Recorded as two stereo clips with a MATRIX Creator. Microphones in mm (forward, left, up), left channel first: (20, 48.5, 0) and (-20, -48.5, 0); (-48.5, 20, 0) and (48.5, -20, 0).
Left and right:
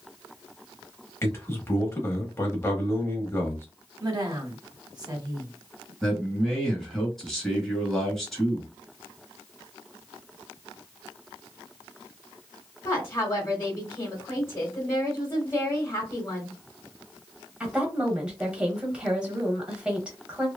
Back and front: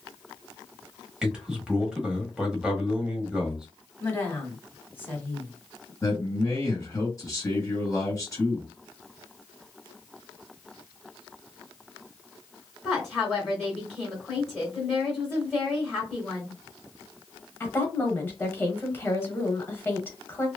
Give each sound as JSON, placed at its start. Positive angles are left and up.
{"t": 1.2, "sound": "a man speaking", "azimuth_deg": 50, "distance_m": 1.1}
{"t": 4.0, "sound": "a woman speaking", "azimuth_deg": -140, "distance_m": 1.4}
{"t": 6.0, "sound": "a man speaking", "azimuth_deg": 155, "distance_m": 1.5}
{"t": 12.8, "sound": "a woman speaking", "azimuth_deg": 85, "distance_m": 1.3}
{"t": 17.6, "sound": "a woman speaking", "azimuth_deg": -175, "distance_m": 1.1}